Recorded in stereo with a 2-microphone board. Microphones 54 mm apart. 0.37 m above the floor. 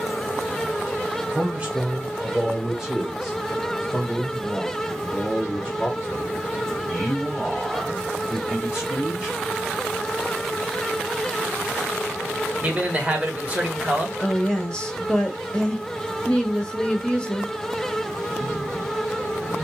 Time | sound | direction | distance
1.3 | a man speaking | 30° right (ahead or behind) | 1.1 m
6.9 | a man speaking | 5° right (ahead or behind) | 2 m
12.6 | a man speaking | 25° right (ahead or behind) | 1.1 m
14.2 | a woman speaking | 20° left (ahead or behind) | 0.9 m